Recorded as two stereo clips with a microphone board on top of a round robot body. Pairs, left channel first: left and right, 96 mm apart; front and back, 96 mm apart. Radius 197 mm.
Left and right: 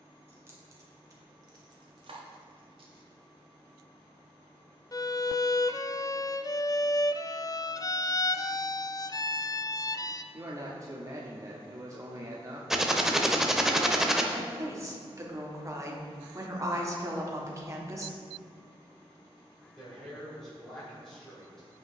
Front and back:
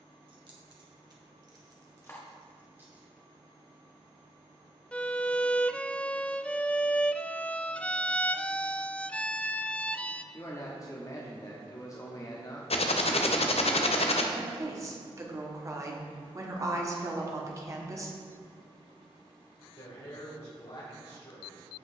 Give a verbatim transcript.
You are not to imagine that it was only Edna. My face," the girl cried, when her eyes fell upon the canvas. Their hair was black and straight.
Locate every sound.
0.3 s keys jangling: 155° right, 2 m; by 3.1 s 110° right, 2 m
2.1 s cutlery clinking: 65° right, 1.4 m
4.9 s a violin: 70° left, 0.5 m
10.3 s a man speaking: 40° right, 1.2 m
12.7 s typing on a keyboard: 5° right, 0.8 m
14.3 s a woman speaking: 135° right, 1.9 m
19.7 s a man speaking: 5° left, 2.5 m